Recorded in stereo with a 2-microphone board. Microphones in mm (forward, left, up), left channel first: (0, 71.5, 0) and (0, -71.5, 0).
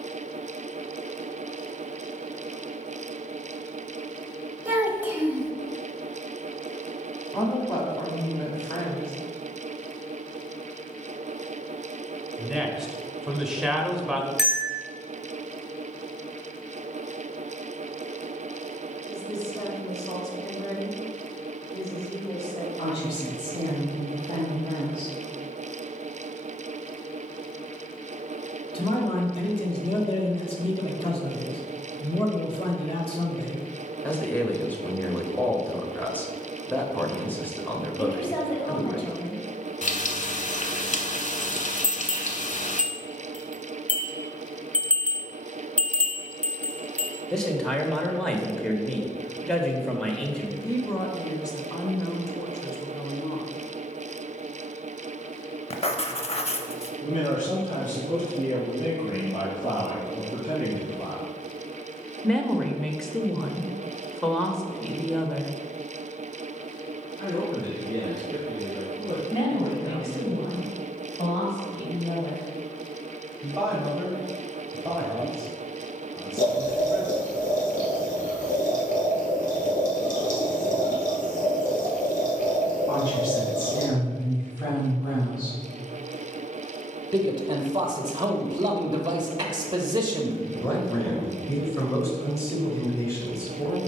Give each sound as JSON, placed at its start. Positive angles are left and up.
{"t": 4.7, "sound": "a child speaking", "side_deg": -15, "distance_m": 1.2}
{"t": 7.3, "sound": "a woman speaking", "side_deg": 25, "distance_m": 1.8}
{"t": 12.4, "sound": "a man speaking", "side_deg": -5, "distance_m": 0.9}
{"t": 14.4, "sound": "a bell", "side_deg": -5, "distance_m": 1.9}
{"t": 19.1, "sound": "a woman speaking", "side_deg": 25, "distance_m": 1.7}
{"t": 22.8, "sound": "a woman speaking", "side_deg": 40, "distance_m": 2.0}
{"t": 28.7, "sound": "a man speaking", "side_deg": 40, "distance_m": 1.4}
{"t": 34.0, "sound": "a man speaking", "side_deg": 15, "distance_m": 1.0}
{"t": 38.0, "sound": "a woman speaking", "side_deg": 40, "distance_m": 1.8}
{"t": 39.8, "sound": "frying", "side_deg": 60, "distance_m": 0.7}
{"t": 41.8, "sound": "a bell", "side_deg": 10, "distance_m": 1.1}
{"t": 47.3, "sound": "a man speaking", "side_deg": 5, "distance_m": 1.0}
{"t": 50.6, "sound": "a woman speaking", "side_deg": 25, "distance_m": 0.9}
{"t": 55.7, "sound": "writing", "side_deg": 45, "distance_m": 0.6}
{"t": 57.0, "sound": "a man speaking", "side_deg": 55, "distance_m": 2.0}
{"t": 62.2, "sound": "a woman speaking", "side_deg": 5, "distance_m": 0.8}
{"t": 67.2, "sound": "a man speaking", "side_deg": 65, "distance_m": 2.5}
{"t": 69.3, "sound": "a woman speaking", "side_deg": 40, "distance_m": 2.5}
{"t": 73.4, "sound": "a man speaking", "side_deg": 0, "distance_m": 1.8}
{"t": 76.4, "sound": "boiling", "side_deg": 65, "distance_m": 1.7}
{"t": 82.9, "sound": "a woman speaking", "side_deg": 25, "distance_m": 2.5}
{"t": 87.1, "sound": "a man speaking", "side_deg": -30, "distance_m": 1.1}
{"t": 90.5, "sound": "a man speaking", "side_deg": 20, "distance_m": 1.7}